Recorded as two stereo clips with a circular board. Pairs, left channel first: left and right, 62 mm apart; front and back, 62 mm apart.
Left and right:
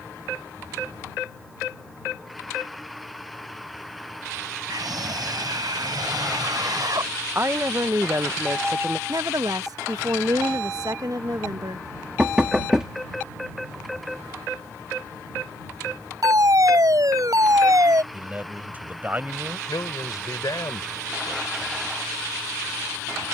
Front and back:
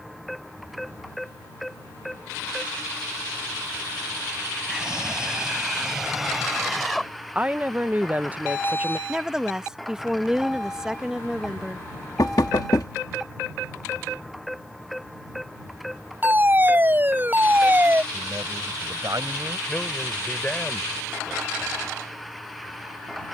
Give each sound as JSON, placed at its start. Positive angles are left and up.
{"t": 4.7, "sound": "a scream", "azimuth_deg": -100}
{"t": 7.3, "sound": "a woman speaking", "azimuth_deg": -120}
{"t": 9.1, "sound": "a woman speaking", "azimuth_deg": -100}
{"t": 12.2, "sound": "knocking", "azimuth_deg": -10}
{"t": 16.2, "sound": "a fire alarm", "azimuth_deg": -120}
{"t": 18.1, "sound": "a man speaking", "azimuth_deg": -155}
{"t": 19.7, "sound": "a man speaking", "azimuth_deg": 70}